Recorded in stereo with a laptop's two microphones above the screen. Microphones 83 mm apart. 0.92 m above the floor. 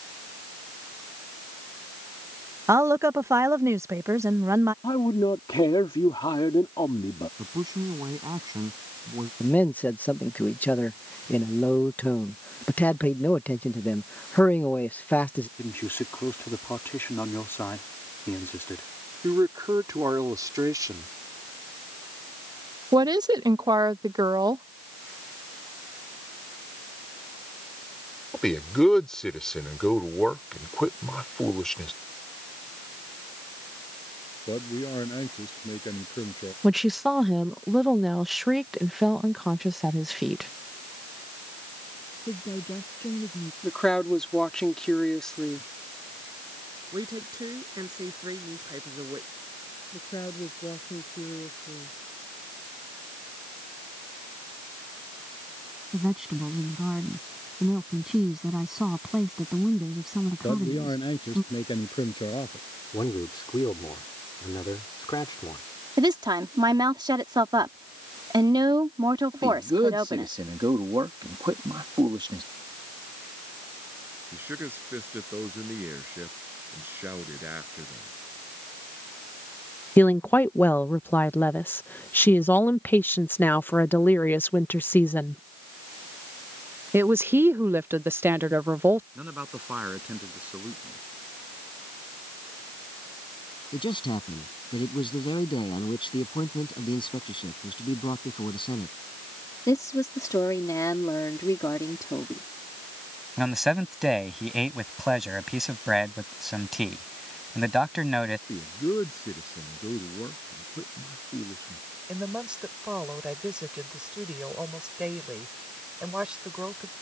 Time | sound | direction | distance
2.7 | a woman speaking | 35° right (ahead or behind) | ?
4.8 | a man speaking | 80° left | ?
7.4 | a man speaking | 55° right (ahead or behind) | ?
9.4 | a man speaking | 20° left (ahead or behind) | ?
15.6 | a man speaking | 30° left (ahead or behind) | ?
19.2 | a man speaking | 45° right (ahead or behind) | ?
22.9 | a woman speaking | 55° right (ahead or behind) | ?
28.3 | a man speaking | 5° left (ahead or behind) | ?
34.5 | a man speaking | 55° left (ahead or behind) | ?
36.6 | a woman speaking | centre (ahead or behind) | ?
42.3 | a woman speaking | 35° left (ahead or behind) | ?
43.6 | a woman speaking | 5° left (ahead or behind) | ?
46.9 | a woman speaking | 55° right (ahead or behind) | ?
49.9 | a woman speaking | 55° left (ahead or behind) | ?
55.9 | a woman speaking | 5° right (ahead or behind) | ?
60.4 | a man speaking | 75° left (ahead or behind) | ?
62.9 | a man speaking | 65° left (ahead or behind) | ?
66.0 | a woman speaking | 60° right (ahead or behind) | ?
69.3 | a man speaking | 65° right (ahead or behind) | ?
74.3 | a man speaking | 25° right (ahead or behind) | ?
80.0 | a woman speaking | 25° left (ahead or behind) | ?
86.9 | a woman speaking | 25° right (ahead or behind) | ?
89.2 | a man speaking | 15° right (ahead or behind) | ?
93.7 | a man speaking | 80° left | ?
99.7 | a woman speaking | 45° left (ahead or behind) | ?
103.4 | a man speaking | 5° right (ahead or behind) | ?
108.5 | a man speaking | 40° left (ahead or behind) | ?
112.1 | a woman speaking | 10° right (ahead or behind) | ?